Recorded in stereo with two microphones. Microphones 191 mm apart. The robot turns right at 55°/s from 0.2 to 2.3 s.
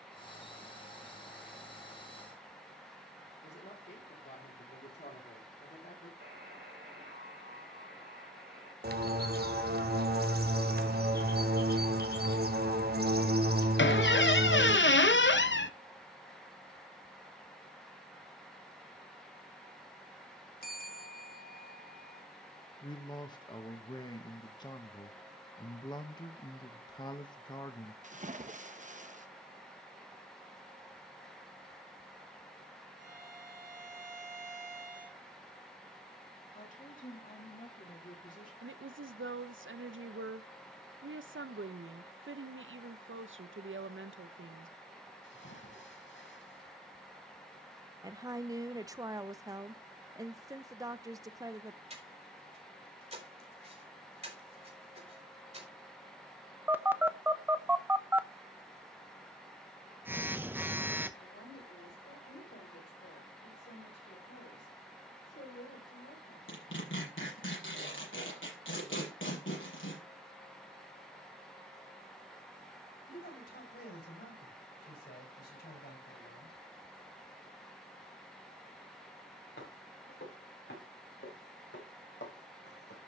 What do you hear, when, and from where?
3.4 s a man speaking: 55° left (ahead or behind), 3 m
6.2 s a buzzer: 65° right (ahead or behind), 2.5 m
8.8 s a bird: 55° right (ahead or behind), 0.9 m
13.8 s a squeak: 70° left (ahead or behind), 0.6 m
20.6 s a bell: 50° left (ahead or behind), 1.9 m
22.8 s a man speaking: 20° left (ahead or behind), 1.0 m
28.0 s a splash: 40° right (ahead or behind), 0.8 m
33.0 s a violin: 70° right (ahead or behind), 5.5 m
36.5 s a woman speaking: 40° left (ahead or behind), 2.5 m
38.6 s a woman speaking: 80° right, 0.5 m
45.2 s a splash: 75° left (ahead or behind), 7 m
48.0 s a woman speaking: 20° right (ahead or behind), 0.5 m
51.9 s breathing: 35° right (ahead or behind), 3.5 m
56.7 s a phone buzzing: 10° right (ahead or behind), 0.7 m
61.2 s a woman speaking: 75° left (ahead or behind), 6 m
66.5 s tearing paper: 80° left, 5.5 m
73.1 s a man speaking: 60° left (ahead or behind), 4.5 m
79.6 s footsteps: 80° left, 5 m; by 83.0 s 60° left (ahead or behind), 2.5 m